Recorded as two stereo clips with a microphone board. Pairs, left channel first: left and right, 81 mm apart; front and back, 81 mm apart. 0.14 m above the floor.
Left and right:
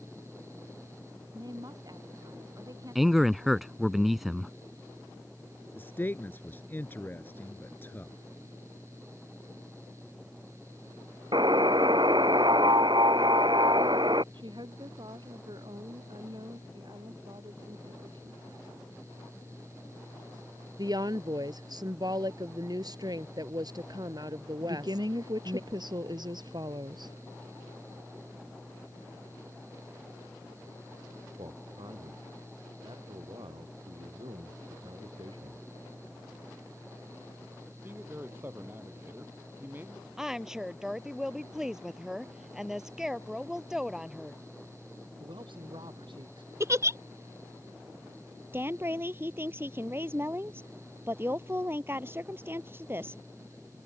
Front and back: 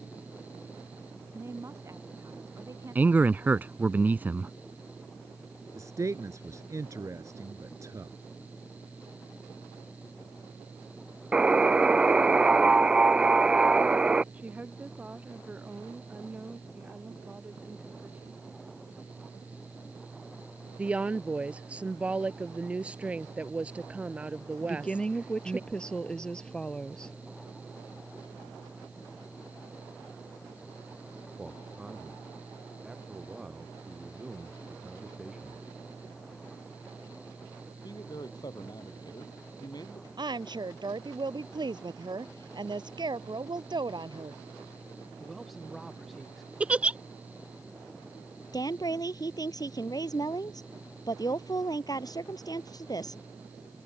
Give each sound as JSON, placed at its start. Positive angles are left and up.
{"t": 1.3, "sound": "a woman speaking", "azimuth_deg": -125}
{"t": 3.0, "sound": "a man speaking", "azimuth_deg": -175}
{"t": 5.8, "sound": "a man speaking", "azimuth_deg": 150}
{"t": 11.3, "sound": "a buzzer", "azimuth_deg": -105}
{"t": 14.3, "sound": "a woman speaking", "azimuth_deg": -105}
{"t": 20.8, "sound": "a woman speaking", "azimuth_deg": -110}
{"t": 24.6, "sound": "a woman speaking", "azimuth_deg": -80}
{"t": 31.4, "sound": "a man speaking", "azimuth_deg": -100}
{"t": 37.8, "sound": "a man speaking", "azimuth_deg": -25}
{"t": 40.2, "sound": "a woman speaking", "azimuth_deg": -175}
{"t": 45.2, "sound": "a man speaking", "azimuth_deg": -90}
{"t": 46.6, "sound": "a giggle", "azimuth_deg": -115}
{"t": 48.5, "sound": "a woman speaking", "azimuth_deg": -30}